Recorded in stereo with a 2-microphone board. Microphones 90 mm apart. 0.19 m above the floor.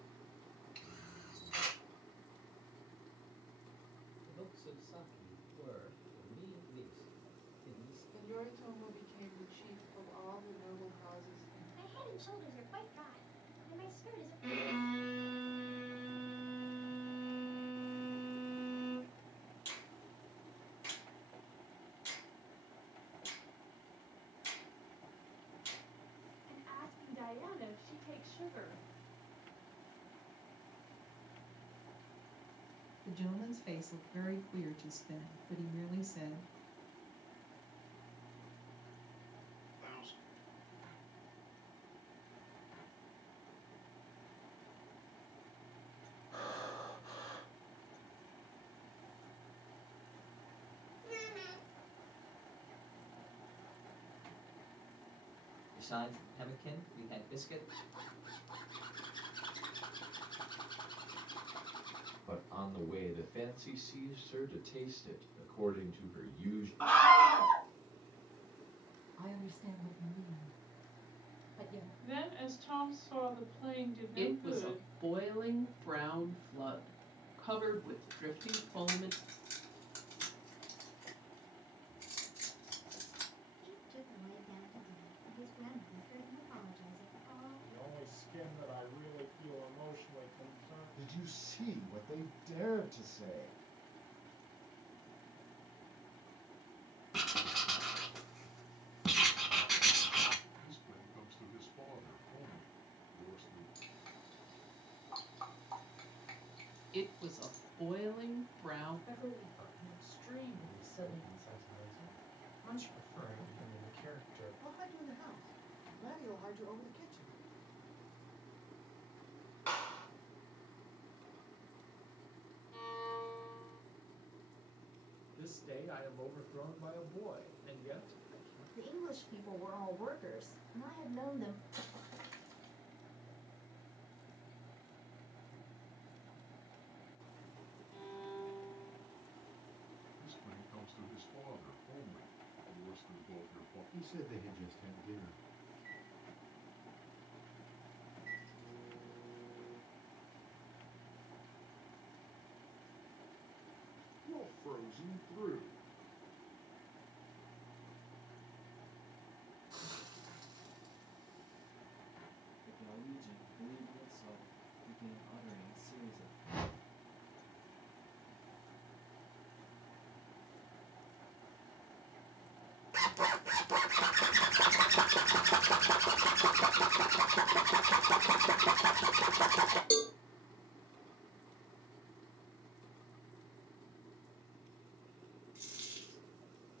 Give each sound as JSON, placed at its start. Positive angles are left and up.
{"t": 0.8, "sound": "a camera shutter", "side_deg": 5, "distance_m": 1.8}
{"t": 4.3, "sound": "a man speaking", "side_deg": 5, "distance_m": 1.6}
{"t": 8.1, "sound": "a woman speaking", "side_deg": 35, "distance_m": 1.7}
{"t": 11.8, "sound": "a woman speaking", "side_deg": 0, "distance_m": 1.7}
{"t": 14.4, "sound": "a violin", "side_deg": 0, "distance_m": 1.5}
{"t": 19.6, "sound": "a finger snap", "side_deg": 25, "distance_m": 1.6}
{"t": 26.5, "sound": "a woman speaking", "side_deg": -30, "distance_m": 1.3}
{"t": 33.0, "sound": "a woman speaking", "side_deg": 0, "distance_m": 1.1}
{"t": 39.8, "sound": "a man speaking", "side_deg": 35, "distance_m": 1.3}
{"t": 46.3, "sound": "breathing", "side_deg": 40, "distance_m": 1.0}
{"t": 51.0, "sound": "a child speaking", "side_deg": -5, "distance_m": 1.7}
{"t": 55.8, "sound": "a man speaking", "side_deg": 25, "distance_m": 1.6}
{"t": 57.7, "sound": "a zipper", "side_deg": 60, "distance_m": 0.5}
{"t": 62.3, "sound": "a man speaking", "side_deg": -15, "distance_m": 1.5}
{"t": 66.8, "sound": "a scream", "side_deg": 15, "distance_m": 1.4}
{"t": 69.2, "sound": "a woman speaking", "side_deg": -20, "distance_m": 1.2}
{"t": 72.0, "sound": "a woman speaking", "side_deg": 5, "distance_m": 1.2}
{"t": 74.2, "sound": "a woman speaking", "side_deg": -20, "distance_m": 1.0}
{"t": 78.1, "sound": "a crack", "side_deg": 25, "distance_m": 1.7}
{"t": 83.6, "sound": "a woman speaking", "side_deg": -5, "distance_m": 2.0}
{"t": 87.7, "sound": "a man speaking", "side_deg": -20, "distance_m": 1.5}
{"t": 91.0, "sound": "a man speaking", "side_deg": -35, "distance_m": 1.4}
{"t": 97.1, "sound": "writing", "side_deg": 0, "distance_m": 0.6}
{"t": 100.6, "sound": "a man speaking", "side_deg": 10, "distance_m": 1.3}
{"t": 103.8, "sound": "dripping", "side_deg": 10, "distance_m": 1.3}
{"t": 106.9, "sound": "a woman speaking", "side_deg": -5, "distance_m": 1.0}
{"t": 109.1, "sound": "a woman speaking", "side_deg": 25, "distance_m": 1.8}
{"t": 114.6, "sound": "a man speaking", "side_deg": -5, "distance_m": 1.7}
{"t": 119.7, "sound": "a clap", "side_deg": 20, "distance_m": 1.6}
{"t": 122.7, "sound": "a violin", "side_deg": 10, "distance_m": 1.0}
{"t": 125.4, "sound": "a man speaking", "side_deg": 25, "distance_m": 1.2}
{"t": 128.8, "sound": "a woman speaking", "side_deg": 10, "distance_m": 1.6}
{"t": 131.7, "sound": "an explosion", "side_deg": -35, "distance_m": 0.6}
{"t": 137.9, "sound": "a violin", "side_deg": 15, "distance_m": 1.2}
{"t": 140.2, "sound": "a man speaking", "side_deg": 15, "distance_m": 1.1}
{"t": 143.9, "sound": "a man speaking", "side_deg": -10, "distance_m": 1.8}
{"t": 145.8, "sound": "a microwave", "side_deg": -20, "distance_m": 0.9}
{"t": 154.2, "sound": "a man speaking", "side_deg": 20, "distance_m": 1.4}
{"t": 159.7, "sound": "a hiss", "side_deg": -50, "distance_m": 0.8}
{"t": 162.7, "sound": "a man speaking", "side_deg": -30, "distance_m": 1.7}
{"t": 166.5, "sound": "a whoosh", "side_deg": 20, "distance_m": 0.8}
{"t": 172.9, "sound": "a zipper", "side_deg": -35, "distance_m": 0.5}
{"t": 179.9, "sound": "a cowbell", "side_deg": 15, "distance_m": 0.6}
{"t": 185.6, "sound": "a dropped coin", "side_deg": -20, "distance_m": 0.9}